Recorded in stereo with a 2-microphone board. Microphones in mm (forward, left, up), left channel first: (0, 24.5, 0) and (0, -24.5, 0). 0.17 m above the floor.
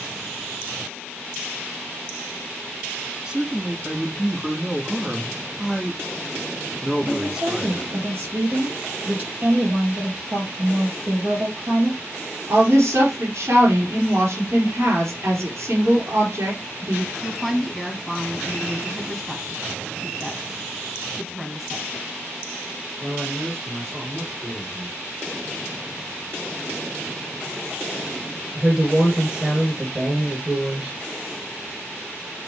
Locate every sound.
3.2 s a man speaking: 15° right (ahead or behind), 2.0 m
7.0 s a woman speaking: 50° right (ahead or behind), 3.5 m
12.5 s a woman speaking: 65° right (ahead or behind), 3.5 m
17.2 s a woman speaking: 5° right (ahead or behind), 1.5 m
23.0 s a man speaking: 50° right (ahead or behind), 3.5 m
28.6 s a woman speaking: 15° right (ahead or behind), 2.5 m